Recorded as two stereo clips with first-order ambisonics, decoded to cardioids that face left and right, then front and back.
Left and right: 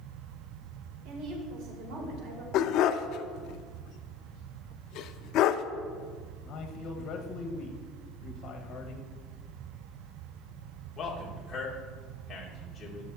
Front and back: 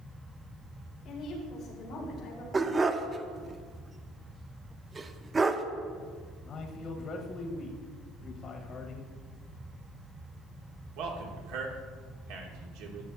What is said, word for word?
In the impulse of the moment, I looked up. I feel dreadfully weak, replied Harding. Welcome, Kirk, Harrington Giblet.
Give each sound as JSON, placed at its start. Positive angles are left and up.
{"t": 1.1, "sound": "a woman speaking", "azimuth_deg": -65, "distance_m": 3.0}
{"t": 2.5, "sound": "a dog barking", "azimuth_deg": 110, "distance_m": 0.5}
{"t": 6.5, "sound": "a man speaking", "azimuth_deg": 55, "distance_m": 1.2}
{"t": 11.0, "sound": "a man speaking", "azimuth_deg": 170, "distance_m": 2.5}